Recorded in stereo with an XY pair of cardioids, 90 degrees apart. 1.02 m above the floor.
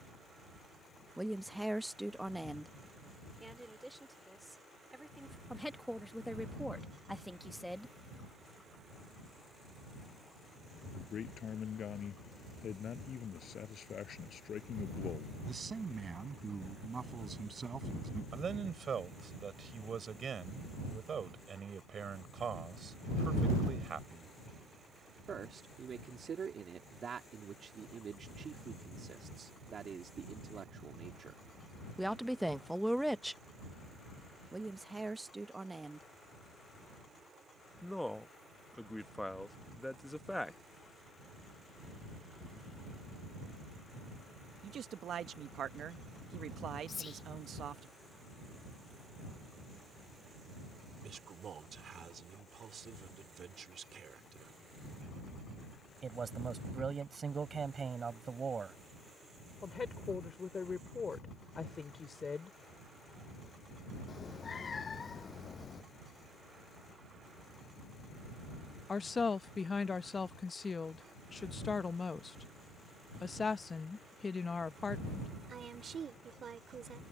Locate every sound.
1.2 s a woman speaking: 5° right
3.4 s a woman speaking: 10° right
5.5 s a woman speaking: straight ahead
10.9 s a man speaking: 60° left
15.5 s a man speaking: 35° right
18.3 s a man speaking: 50° right
25.3 s a man speaking: 55° right
32.0 s a woman speaking: 5° right
34.5 s a woman speaking: 20° right
37.8 s a man speaking: 5° left
44.6 s a man speaking: 65° right
46.9 s whispering: 45° left
51.0 s a man speaking: 60° right
56.0 s a man speaking: 40° right
59.6 s a woman speaking: 40° left
64.1 s a cat meowing: 45° left
68.9 s a woman speaking: 35° left
75.5 s a woman speaking: 55° right